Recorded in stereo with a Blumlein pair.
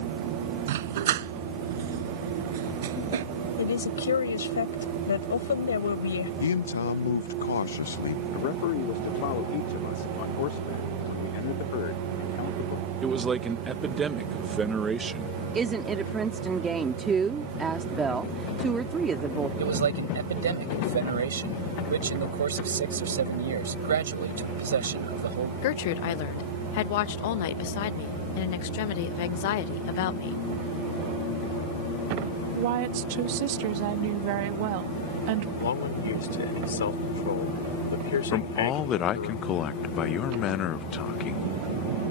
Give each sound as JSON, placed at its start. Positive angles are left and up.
{"t": 0.7, "sound": "a dog barking", "azimuth_deg": -55}
{"t": 3.6, "sound": "a woman speaking", "azimuth_deg": 70}
{"t": 6.4, "sound": "a man speaking", "azimuth_deg": 65}
{"t": 8.3, "sound": "a man speaking", "azimuth_deg": 50}
{"t": 13.0, "sound": "a man speaking", "azimuth_deg": -15}
{"t": 15.6, "sound": "a woman speaking", "azimuth_deg": -15}
{"t": 19.6, "sound": "a man speaking", "azimuth_deg": -65}
{"t": 25.6, "sound": "a woman speaking", "azimuth_deg": 50}
{"t": 32.5, "sound": "a woman speaking", "azimuth_deg": -50}
{"t": 35.6, "sound": "a man speaking", "azimuth_deg": 65}
{"t": 38.3, "sound": "a man speaking", "azimuth_deg": 35}